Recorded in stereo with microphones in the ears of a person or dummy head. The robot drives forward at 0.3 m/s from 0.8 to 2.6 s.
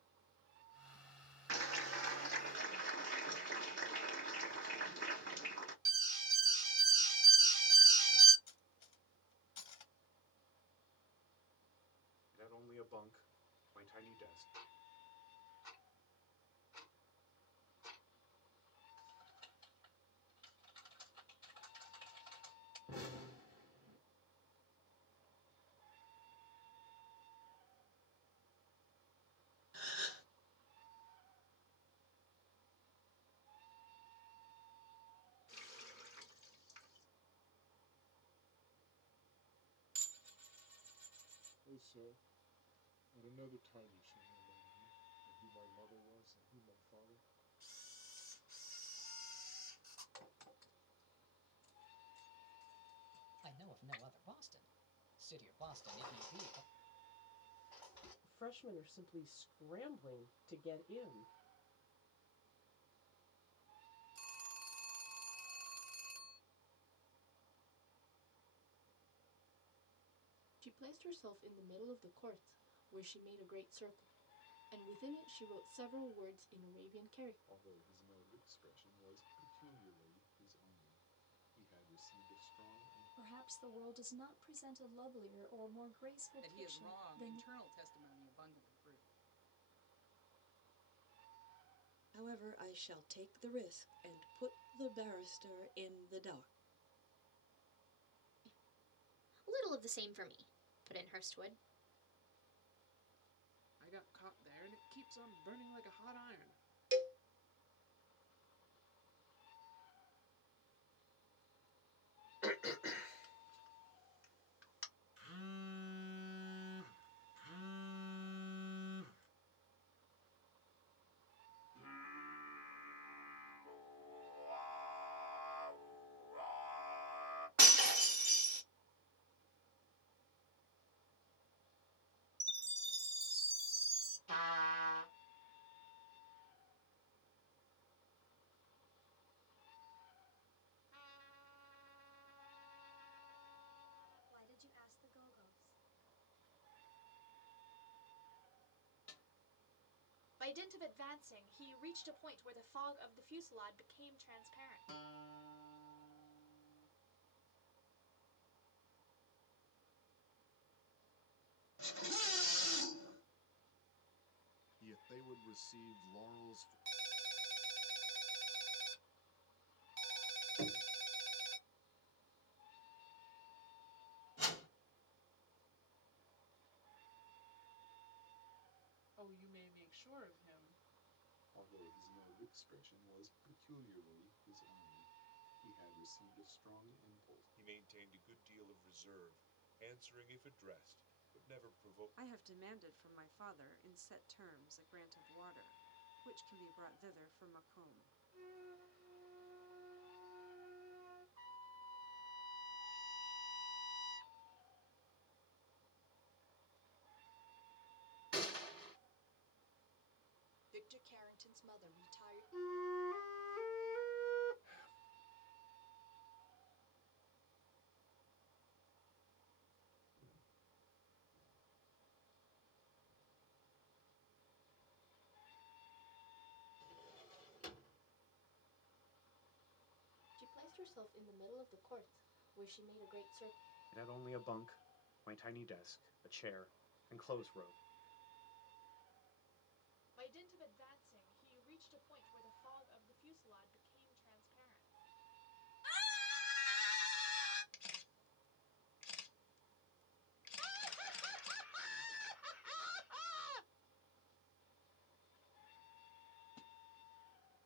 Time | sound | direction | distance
1.5 | a clap | 80° right | 1.0 m
5.8 | an alarm | 40° right (ahead or behind) | 0.6 m
8.5 | cutlery clinking | 25° left (ahead or behind) | 0.7 m
12.3 | a man speaking | 30° right (ahead or behind) | 1.7 m
14.5 | ticking | 20° right (ahead or behind) | 1.5 m
19.0 | typing on a keyboard | 25° right (ahead or behind) | 1.6 m
22.9 | an explosion | 25° right (ahead or behind) | 1.7 m
29.7 | a gasp | 85° right | 1.5 m
35.5 | a running tap | 45° right (ahead or behind) | 1.8 m
40.0 | dishes clattering | 60° right (ahead or behind) | 1.5 m
41.6 | a man speaking | 30° right (ahead or behind) | 0.6 m
47.6 | a camera shutter | 55° right (ahead or behind) | 2 m
50.1 | a crack | 20° right (ahead or behind) | 1.8 m
53.4 | a man speaking | 30° right (ahead or behind) | 0.8 m
55.6 | a squeak | 30° right (ahead or behind) | 2.5 m
58.2 | a woman speaking | 15° left (ahead or behind) | 0.8 m
64.2 | a phone ringing | 60° right (ahead or behind) | 0.6 m
70.6 | a woman speaking | 70° right (ahead or behind) | 0.9 m
77.5 | a man speaking | 10° right (ahead or behind) | 1.3 m
83.2 | a woman speaking | 30° right (ahead or behind) | 1.4 m
86.4 | a woman speaking | 65° right (ahead or behind) | 0.6 m
92.1 | a woman speaking | 40° right (ahead or behind) | 0.6 m
98.5 | a woman speaking | 60° right (ahead or behind) | 0.7 m
103.8 | a woman speaking | 65° right (ahead or behind) | 0.6 m
106.9 | a cowbell | 70° right (ahead or behind) | 1.0 m
112.4 | throat clearing | 10° right (ahead or behind) | 1.1 m
115.2 | a phone buzzing | 80° right | 1.3 m
121.8 | singing | 30° right (ahead or behind) | 1.8 m
127.6 | breaking glass | 55° right (ahead or behind) | 0.9 m
132.4 | a chime | 55° right (ahead or behind) | 0.8 m
134.3 | a trumpet | 35° right (ahead or behind) | 1.1 m
140.9 | a trumpet | 35° right (ahead or behind) | 1.8 m
144.3 | a woman speaking | 75° right (ahead or behind) | 1.3 m
149.1 | a snare drum | 10° left (ahead or behind) | 0.8 m
150.4 | a woman speaking | 70° right (ahead or behind) | 1.3 m
154.9 | a guitar | 45° right (ahead or behind) | 1.0 m
161.8 | a scream | 75° right (ahead or behind) | 1.6 m
164.8 | a man speaking | 50° left (ahead or behind) | 0.6 m
166.8 | a ringtone | 75° right (ahead or behind) | 1.0 m
170.6 | knocking | 75° right (ahead or behind) | 1.6 m
174.4 | a whoosh | 65° right (ahead or behind) | 2 m
179.2 | a woman speaking | 25° right (ahead or behind) | 1.8 m
181.5 | a man speaking | 75° right (ahead or behind) | 1.7 m
187.6 | a man speaking | 40° right (ahead or behind) | 0.7 m
192.2 | a woman speaking | 75° right (ahead or behind) | 0.5 m
198.3 | a flute | 55° right (ahead or behind) | 0.7 m
201.4 | a trumpet | 45° right (ahead or behind) | 1.2 m
208.3 | a gunshot | 60° right (ahead or behind) | 2 m
210.7 | a woman speaking | 65° right (ahead or behind) | 0.8 m
212.5 | a flute | centre (ahead or behind) | 1.1 m
214.6 | whispering | 35° right (ahead or behind) | 2 m
220.2 | breathing | 65° right (ahead or behind) | 1.7 m
226.8 | a drawer | 40° right (ahead or behind) | 1.9 m
230.4 | a woman speaking | 25° right (ahead or behind) | 1.6 m
233.9 | a man speaking | 20° left (ahead or behind) | 0.6 m
240.2 | a woman speaking | centre (ahead or behind) | 0.9 m
245.8 | a scream | 30° right (ahead or behind) | 1.2 m
247.7 | a camera shutter | centre (ahead or behind) | 0.6 m
250.6 | laughter | 10° right (ahead or behind) | 0.6 m
256.6 | a splash | 5° left (ahead or behind) | 1.3 m